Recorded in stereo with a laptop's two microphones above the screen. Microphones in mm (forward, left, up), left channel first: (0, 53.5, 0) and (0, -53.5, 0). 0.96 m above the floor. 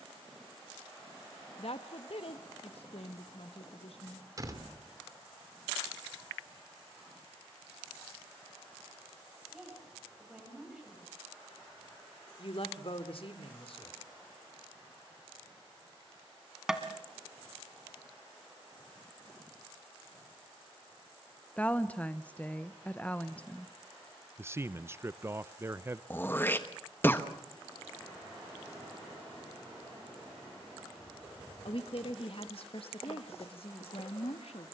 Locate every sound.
1.6 s a woman speaking: 65° left (ahead or behind), 0.9 m
4.4 s a door slam: 35° right (ahead or behind), 2.5 m
9.5 s a woman speaking: 5° right (ahead or behind), 6.5 m
12.4 s a woman speaking: 60° left (ahead or behind), 2 m
16.7 s tapping: 5° right (ahead or behind), 1.8 m
21.6 s a woman speaking: 15° left (ahead or behind), 0.7 m
24.4 s a man speaking: 25° right (ahead or behind), 0.5 m
26.1 s throat clearing: 20° left (ahead or behind), 1.0 m
31.6 s a woman speaking: 60° left (ahead or behind), 1.6 m
33.0 s a woman speaking: 70° left (ahead or behind), 1.6 m